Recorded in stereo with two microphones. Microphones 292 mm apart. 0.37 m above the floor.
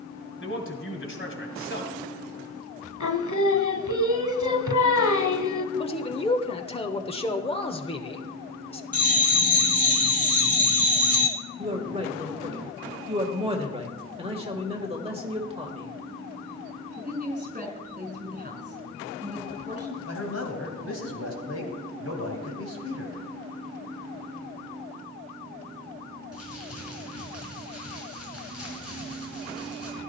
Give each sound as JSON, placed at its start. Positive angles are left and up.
{"t": 0.4, "sound": "a man speaking", "side_deg": 40, "distance_m": 2.0}
{"t": 3.0, "sound": "singing", "side_deg": 80, "distance_m": 1.0}
{"t": 5.8, "sound": "a man speaking", "side_deg": 20, "distance_m": 0.9}
{"t": 8.9, "sound": "a bell", "side_deg": 30, "distance_m": 1.8}
{"t": 11.6, "sound": "a man speaking", "side_deg": -20, "distance_m": 1.2}
{"t": 17.0, "sound": "a woman speaking", "side_deg": -25, "distance_m": 4.0}
{"t": 20.1, "sound": "a man speaking", "side_deg": 55, "distance_m": 2.5}
{"t": 26.3, "sound": "crumpling", "side_deg": 55, "distance_m": 3.5}